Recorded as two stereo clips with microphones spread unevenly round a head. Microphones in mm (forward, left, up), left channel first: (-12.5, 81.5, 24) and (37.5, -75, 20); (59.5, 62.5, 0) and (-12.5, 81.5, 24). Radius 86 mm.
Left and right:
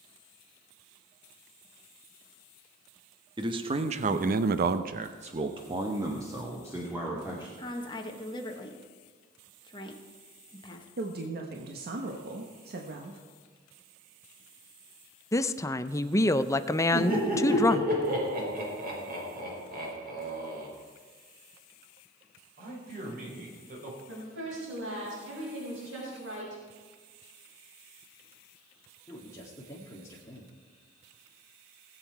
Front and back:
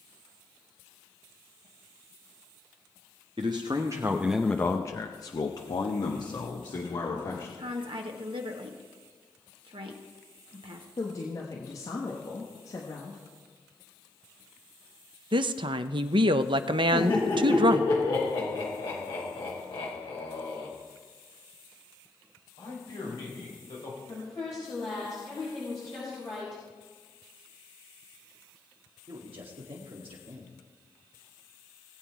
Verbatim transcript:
It is strange how inanimate objects will twine themselves into our affection. Hans eyed it deliberately, drank, and passed. He'll do nothing dishonorable, said Ralph. This time he reeled like a man too drunk. I fear me that from first to last, everything was just right. It would be just the thing for Mister Finn.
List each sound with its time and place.
3.4 s a man speaking: 135° right, 1.2 m; by 7.5 s 5° left, 2.5 m
7.6 s a woman speaking: 170° left, 1.4 m
11.0 s a woman speaking: 55° right, 1.2 m
15.3 s a woman speaking: 175° left, 0.5 m
16.9 s laughter: 40° right, 5 m
22.6 s a man speaking: 40° right, 5 m
24.1 s a woman speaking: 80° right, 6 m
29.1 s a man speaking: straight behind, 1.9 m